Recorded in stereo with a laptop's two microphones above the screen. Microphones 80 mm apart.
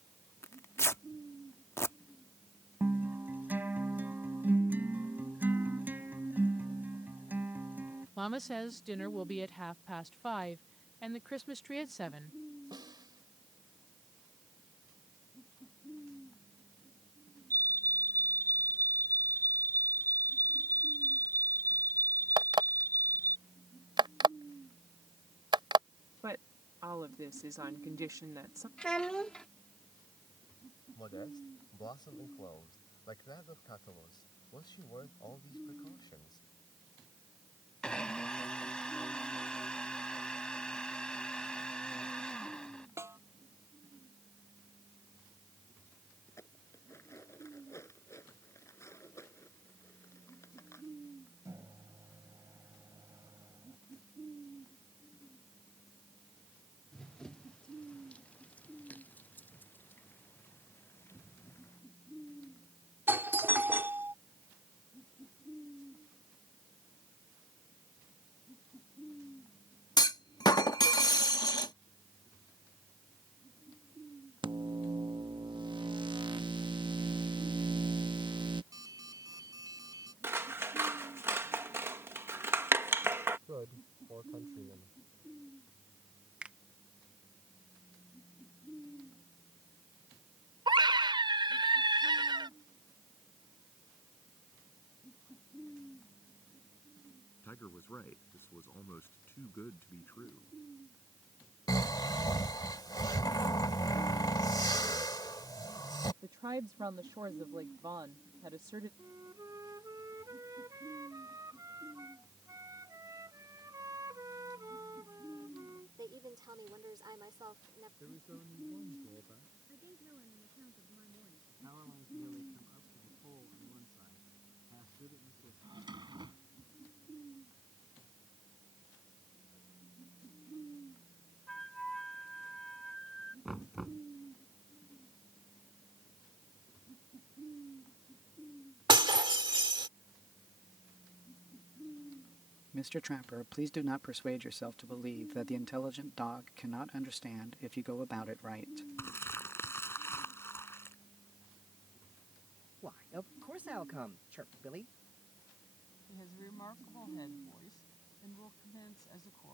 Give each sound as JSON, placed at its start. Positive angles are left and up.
{"t": 0.4, "sound": "tearing paper", "side_deg": 35}
{"t": 2.8, "sound": "a guitar", "side_deg": -25}
{"t": 8.2, "sound": "a woman speaking", "side_deg": 5}
{"t": 12.7, "sound": "a snare drum", "side_deg": -65}
{"t": 17.5, "sound": "a fire alarm", "side_deg": 30}
{"t": 22.4, "sound": "an alarm clock", "side_deg": -85}
{"t": 26.2, "sound": "a woman speaking", "side_deg": -45}
{"t": 28.8, "sound": "a child speaking", "side_deg": 10}
{"t": 30.9, "sound": "a man speaking", "side_deg": 65}
{"t": 37.8, "sound": "a blender", "side_deg": 10}
{"t": 43.0, "sound": "a snare drum", "side_deg": -35}
{"t": 46.3, "sound": "dishes clattering", "side_deg": 35}
{"t": 51.5, "sound": "a microwave", "side_deg": -40}
{"t": 56.9, "sound": "running footsteps", "side_deg": 5}
{"t": 63.1, "sound": "a doorbell", "side_deg": -30}
{"t": 70.0, "sound": "a clunk", "side_deg": 60}
{"t": 74.4, "sound": "a microwave", "side_deg": -85}
{"t": 78.7, "sound": "an alarm", "side_deg": -50}
{"t": 80.2, "sound": "scissors", "side_deg": -30}
{"t": 83.5, "sound": "a man speaking", "side_deg": -55}
{"t": 86.4, "sound": "a finger snap", "side_deg": -15}
{"t": 90.7, "sound": "a scream", "side_deg": -80}
{"t": 97.4, "sound": "a man speaking", "side_deg": 30}
{"t": 101.7, "sound": "snoring", "side_deg": 55}
{"t": 106.2, "sound": "a woman speaking", "side_deg": -60}
{"t": 109.0, "sound": "a flute", "side_deg": -45}
{"t": 116.0, "sound": "a woman speaking", "side_deg": -60}
{"t": 118.0, "sound": "a man speaking", "side_deg": -15}
{"t": 119.7, "sound": "a woman speaking", "side_deg": -30}
{"t": 121.5, "sound": "a man speaking", "side_deg": -55}
{"t": 125.6, "sound": "a drawer", "side_deg": -75}
{"t": 131.5, "sound": "a flute", "side_deg": 5}
{"t": 133.4, "sound": "knocking", "side_deg": 0}
{"t": 138.9, "sound": "breaking glass", "side_deg": -80}
{"t": 142.7, "sound": "a man speaking", "side_deg": 0}
{"t": 149.0, "sound": "crumpling", "side_deg": 30}
{"t": 152.8, "sound": "a man speaking", "side_deg": -20}
{"t": 156.1, "sound": "a woman speaking", "side_deg": 55}